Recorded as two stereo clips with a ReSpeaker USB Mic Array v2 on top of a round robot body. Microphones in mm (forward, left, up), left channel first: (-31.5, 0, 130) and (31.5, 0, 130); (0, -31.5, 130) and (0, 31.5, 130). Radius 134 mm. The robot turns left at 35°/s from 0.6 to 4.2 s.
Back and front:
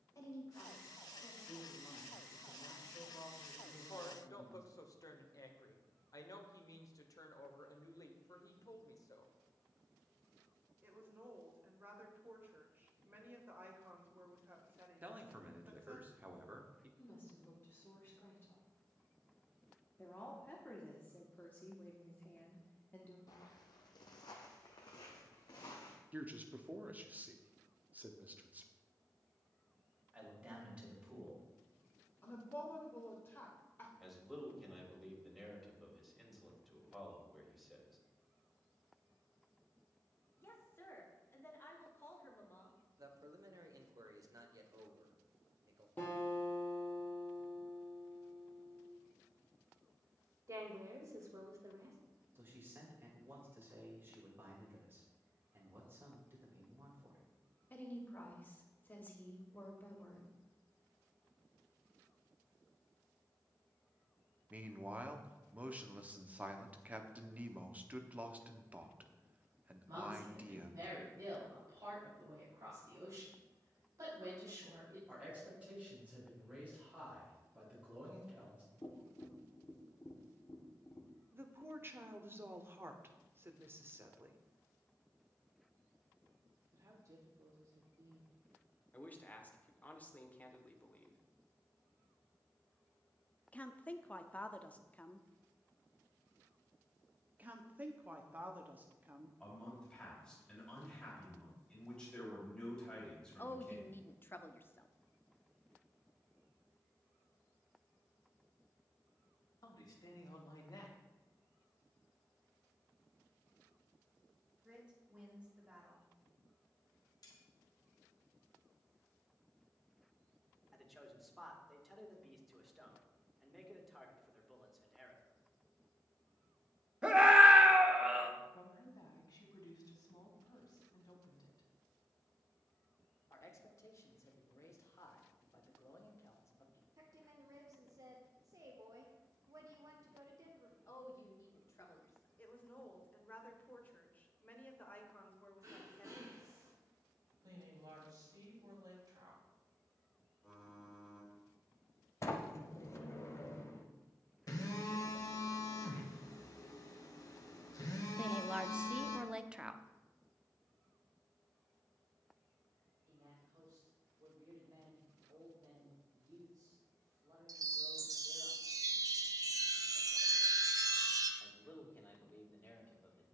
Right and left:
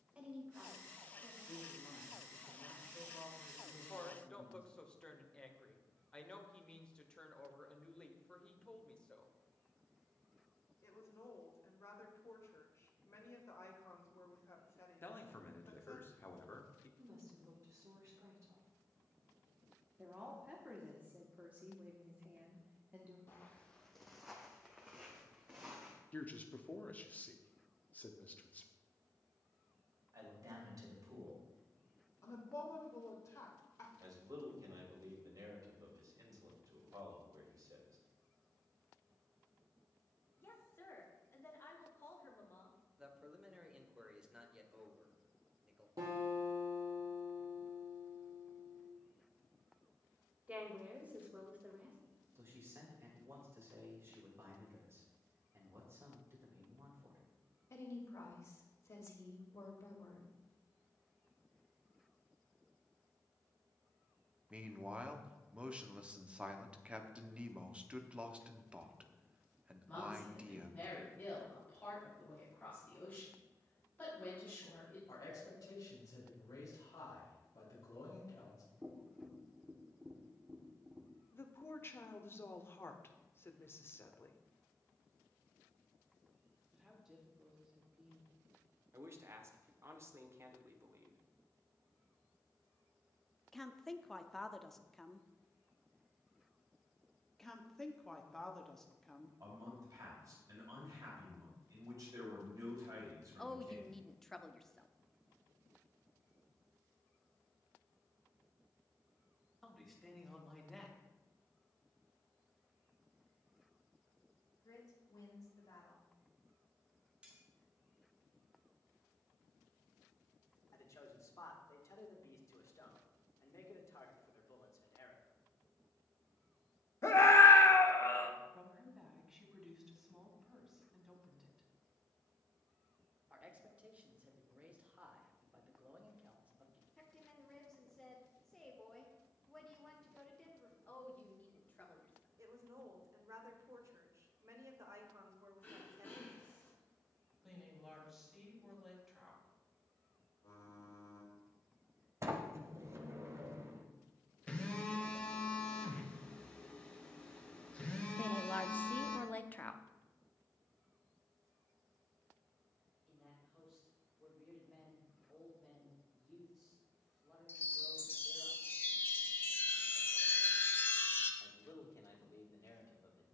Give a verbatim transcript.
At any price. Please, monk, you cannot take all this. Horace, don't look so stern and angry. I know he means to turn over a new leaf, for he told me so. It was an old and rather poor church. Many of the icons were without settings. Telling for miniature, however, people must have looked a sore scratch. They're all Pepper's, said Percy, waving his hand and doing that. You're just before us, you see, said Mistress. I looked down into the pool. An abominable attack. As little can I believe the narrative of his insolence to Apollo, where he says, "Yes, sir, and then I will call her, Mamma." The preliminary inquiry is not yet over, Nickel. Danglars as well as the rest. So she sent at once to say she would buy the dress. And what sum did the maiden want for it? At any price, says he, word by word. Meanwhile, motionless and silent, Captain Nemo stood lost in thought. An idea. Very ill a part of the way across the ocean, but went ashore. It... Our expectations had been raised high by the glowing accounts. The poor child is all heart, said Missus Sedley. How difficult is it to be? I wish to ask if you honestly and candidly believe. Can't think why father doesn't come. Can't think why father doesn't come. A month passed, an unhappy month, in which there were no tidings from oh, the king. Oh, you needn't trouble yourself. Somebody's standing on my neck. Grit wins the battle. At the chosen spot, they tether the beast to a stone and make it a target for their bullets and arrows. From her bag, she produced a small purse and opened it. Our expectations had been raised high by the glowing accounts of... Tucked him in the ribs and said, "Say, boy, when do you want to go to Denver?" Oh, you needn't trouble yourself. It was an old and rather poor church. Many of the icons were without settings. Cleaning large sea or lake trout. Clean a large sea or lake trout. In that host were bearded men, old men, youths, fluttering droves thereof. As little can I believe the narrative of it.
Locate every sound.
0.1 s a woman speaking: 160° left, 2.5 m; by 1.4 s 130° left, 2.5 m
1.5 s a man speaking: 115° right, 3 m; by 4.7 s 150° left, 3 m
3.9 s a woman speaking: 155° right, 1.5 m; by 9.3 s 165° right, 1.5 m
10.8 s a woman speaking: 55° right, 2 m
15.0 s a man speaking: 55° right, 1.3 m
17.0 s a woman speaking: 125° left, 5.5 m
20.0 s a woman speaking: 135° left, 1.6 m
23.3 s footsteps: 145° right, 0.9 m; by 26.0 s 155° left, 3 m
26.1 s a man speaking: 45° right, 1.1 m
30.1 s a man speaking: 75° left, 4 m
32.2 s a woman speaking: 125° right, 1.7 m
34.0 s a man speaking: 90° left, 3 m
40.4 s a woman speaking: 135° right, 1.8 m
43.0 s a man speaking: 15° left, 1.6 m
46.0 s a guitar: 115° left, 3.5 m
50.5 s a woman speaking: 25° left, 2.5 m
52.4 s a man speaking: 50° left, 2.5 m
57.7 s a woman speaking: 125° right, 3 m
64.5 s a man speaking: 40° left, 1.2 m
69.9 s a woman speaking: 30° right, 4 m
75.1 s a man speaking: 70° right, 4.5 m
78.8 s tapping: 150° left, 1.6 m
81.3 s a woman speaking: 45° right, 1.3 m
86.7 s a woman speaking: 10° left, 1.8 m
88.9 s a man speaking: 120° left, 1.7 m
93.5 s a woman speaking: 170° right, 0.8 m
97.4 s a woman speaking: 15° right, 1.2 m
99.4 s a man speaking: 105° left, 4 m
103.4 s a woman speaking: 170° right, 1.0 m
109.6 s a man speaking: straight behind, 2.5 m
114.6 s a woman speaking: 75° right, 4.5 m
117.2 s cutlery clinking: 160° left, 1.9 m
120.7 s a man speaking: 90° right, 2 m
127.0 s a scream: 70° right, 1.9 m
128.5 s a woman speaking: 170° left, 3.5 m
133.3 s a man speaking: 155° left, 1.8 m
137.0 s a woman speaking: 10° right, 1.3 m
140.9 s a woman speaking: 150° right, 2.5 m
142.4 s a woman speaking: 120° left, 1.9 m
145.6 s throat clearing: 30° right, 3.5 m
147.4 s a woman speaking: 5° left, 4 m
150.4 s typing on a keyboard: 80° right, 5.5 m
152.2 s a sliding door: 135° left, 1.1 m
154.5 s a phone buzzing: 160° right, 1.8 m
158.2 s a woman speaking: 60° right, 0.8 m
163.1 s a man speaking: 10° right, 2.5 m
167.5 s a chime: 30° right, 0.7 m
171.4 s a man speaking: 125° right, 3 m